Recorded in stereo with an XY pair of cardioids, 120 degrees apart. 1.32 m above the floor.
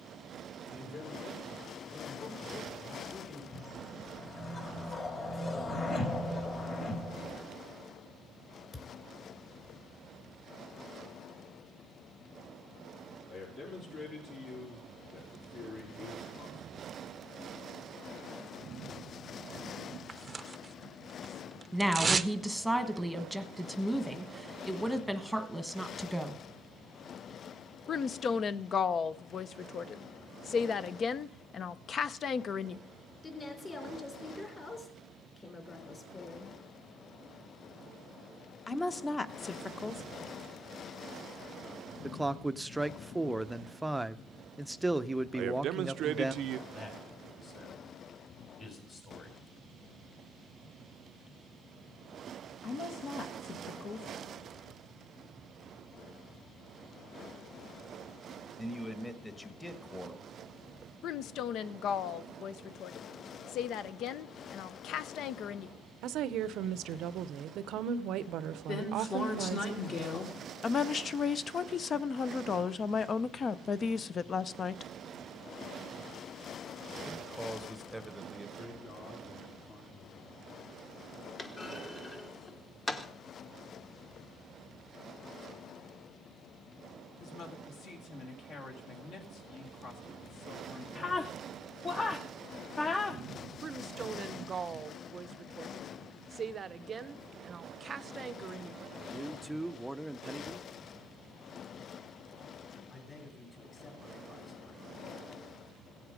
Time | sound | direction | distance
0.7 | a man speaking | 55° left | 4.5 m
3.5 | a whoosh | 40° left | 3.5 m
8.7 | a thud | 35° left | 2.5 m
13.3 | a man speaking | 65° left | 4 m
20.1 | tearing paper | 25° right | 0.6 m
21.7 | a woman speaking | straight ahead | 1.3 m
27.9 | a woman speaking | 45° left | 0.5 m
33.2 | a woman speaking | 30° left | 3.5 m
38.7 | a woman speaking | 20° left | 0.9 m
42.0 | a man speaking | 5° right | 0.6 m
45.3 | a man speaking | 65° right | 0.5 m
46.7 | a man speaking | 40° left | 4.5 m
52.6 | a woman speaking | 65° left | 1.2 m
58.6 | a man speaking | 15° left | 1.3 m
61.0 | a woman speaking | 70° left | 0.6 m
66.0 | a woman speaking | 70° right | 0.6 m
68.7 | a woman speaking | 50° left | 2.5 m
70.6 | a woman speaking | 40° left | 0.5 m
77.1 | a man speaking | 5° right | 0.9 m
78.6 | a man speaking | 55° left | 3.5 m
81.4 | a clunk | 25° left | 1.2 m
87.2 | a woman speaking | 60° left | 2 m
91.0 | a scream | 30° left | 0.8 m
93.6 | a woman speaking | 35° right | 0.6 m
99.0 | a man speaking | straight ahead | 0.6 m
102.9 | a man speaking | 35° left | 4 m